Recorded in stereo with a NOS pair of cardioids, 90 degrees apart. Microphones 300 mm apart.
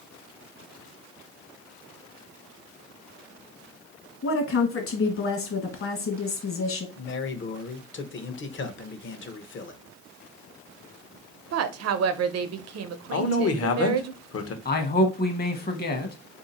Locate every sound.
4.2 s a woman speaking: 45° left, 1.6 m
7.0 s a man speaking: 40° left, 0.9 m
11.5 s a woman speaking: 55° right, 0.7 m
13.1 s a man speaking: 50° left, 1.1 m
14.7 s a man speaking: 30° left, 1.1 m